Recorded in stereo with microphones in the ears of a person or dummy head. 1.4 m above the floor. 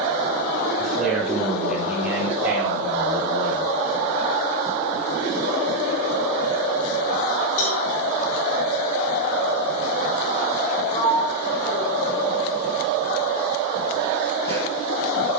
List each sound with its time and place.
0.8 s a man speaking: centre (ahead or behind), 7 m; by 3.8 s 15° right (ahead or behind), 7.5 m
7.6 s a cowbell: 70° left (ahead or behind), 4 m
10.9 s a sliding door: 15° left (ahead or behind), 7 m